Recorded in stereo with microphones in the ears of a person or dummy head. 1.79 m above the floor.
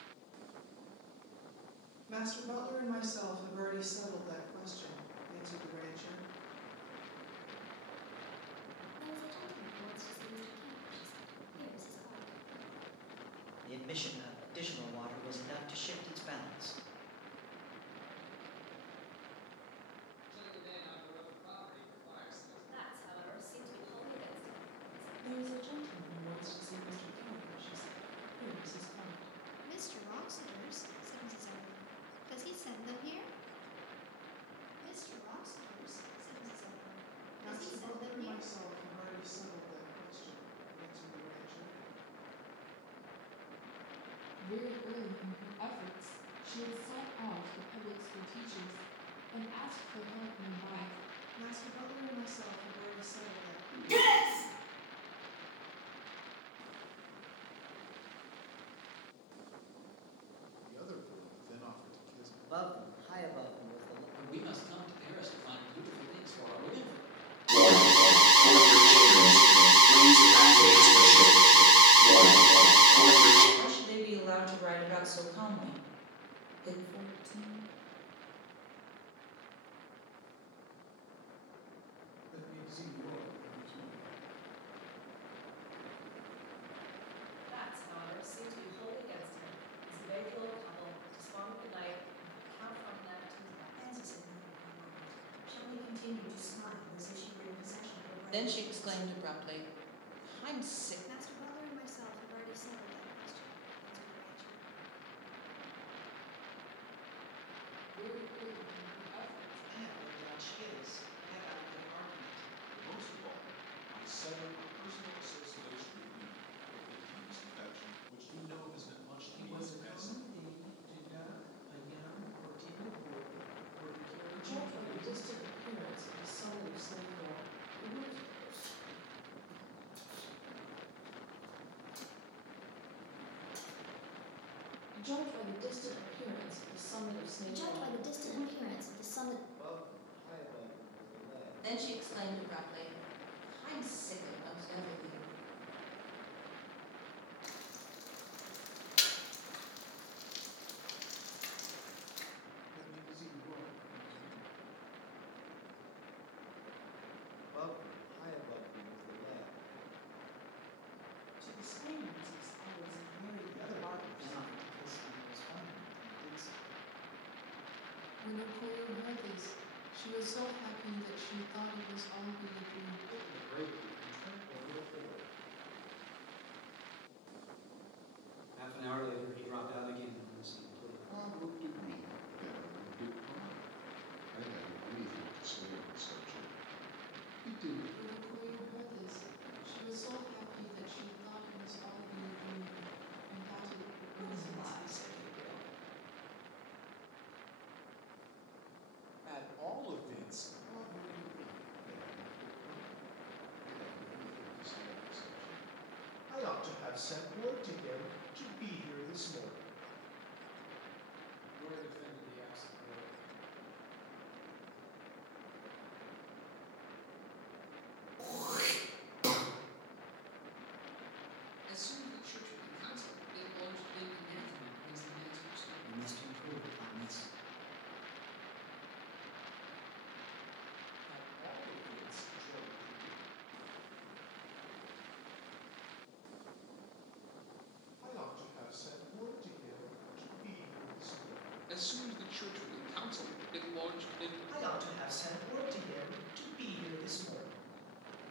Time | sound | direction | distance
2.1 | a woman speaking | 25° right (ahead or behind) | 1.3 m
9.0 | a woman speaking | 60° left (ahead or behind) | 0.9 m
13.7 | a man speaking | 5° left (ahead or behind) | 0.8 m
20.3 | a man speaking | 30° right (ahead or behind) | 1.4 m
22.7 | a woman speaking | 40° right (ahead or behind) | 1.0 m
25.2 | a woman speaking | 65° right (ahead or behind) | 0.7 m
29.7 | a woman speaking | 65° left (ahead or behind) | 0.6 m
34.8 | a woman speaking | 40° right (ahead or behind) | 1.3 m
37.4 | a woman speaking | 5° right (ahead or behind) | 0.7 m
44.4 | a woman speaking | 30° left (ahead or behind) | 0.8 m
51.4 | a woman speaking | 75° right (ahead or behind) | 1.2 m
53.7 | a shout | 35° right (ahead or behind) | 1.3 m
60.6 | a man speaking | 75° right (ahead or behind) | 0.7 m
62.4 | a man speaking | 55° right (ahead or behind) | 0.5 m
64.2 | a man speaking | 45° right (ahead or behind) | 1.4 m
67.5 | an alarm | 25° right (ahead or behind) | 0.8 m
73.5 | a woman speaking | 50° right (ahead or behind) | 1.3 m
76.8 | a woman speaking | centre (ahead or behind) | 1.0 m
82.3 | a man speaking | 50° right (ahead or behind) | 1.6 m
87.5 | a woman speaking | 50° right (ahead or behind) | 1.6 m
93.8 | a woman speaking | 55° right (ahead or behind) | 2 m
98.3 | a woman speaking | 45° right (ahead or behind) | 0.7 m
101.1 | a woman speaking | 60° left (ahead or behind) | 0.7 m
107.9 | a woman speaking | 35° right (ahead or behind) | 1.2 m
109.7 | a man speaking | 45° right (ahead or behind) | 1.1 m
112.7 | a man speaking | centre (ahead or behind) | 1.1 m
119.3 | a woman speaking | 25° right (ahead or behind) | 1.4 m
124.3 | a woman speaking | 40° right (ahead or behind) | 1.6 m
128.2 | keys jangling | 45° right (ahead or behind) | 1.4 m
134.9 | a woman speaking | 10° right (ahead or behind) | 0.9 m
137.5 | a woman speaking | 65° left (ahead or behind) | 0.6 m
139.5 | a man speaking | 15° right (ahead or behind) | 1.0 m
141.6 | a woman speaking | 50° right (ahead or behind) | 1.1 m
147.4 | frying | 40° left (ahead or behind) | 0.5 m
152.7 | a man speaking | 5° right (ahead or behind) | 1.6 m
157.4 | a man speaking | 75° left (ahead or behind) | 0.5 m
161.4 | a woman speaking | 5° left (ahead or behind) | 1.1 m
163.5 | a man speaking | 75° right (ahead or behind) | 1.3 m
168.2 | a woman speaking | 65° left (ahead or behind) | 0.7 m
173.1 | a man speaking | 50° right (ahead or behind) | 2 m
178.6 | a man speaking | 35° right (ahead or behind) | 1.6 m
181.1 | a man speaking | 35° right (ahead or behind) | 0.6 m
187.9 | a woman speaking | 55° right (ahead or behind) | 1.0 m
194.2 | a woman speaking | 20° left (ahead or behind) | 0.8 m
199.3 | a man speaking | 10° right (ahead or behind) | 0.6 m
200.7 | a man speaking | 5° right (ahead or behind) | 1.3 m
206.3 | a man speaking | 5° right (ahead or behind) | 1.2 m
211.6 | a man speaking | centre (ahead or behind) | 0.5 m
218.2 | throat clearing | 15° right (ahead or behind) | 0.5 m
221.7 | a man speaking | 80° right | 1.4 m
225.8 | a man speaking | 55° right (ahead or behind) | 0.8 m
231.1 | a man speaking | 60° right (ahead or behind) | 1.2 m
238.0 | a man speaking | 5° left (ahead or behind) | 1.0 m
241.7 | a man speaking | 5° right (ahead or behind) | 0.6 m
244.5 | a man speaking | 50° right (ahead or behind) | 1.4 m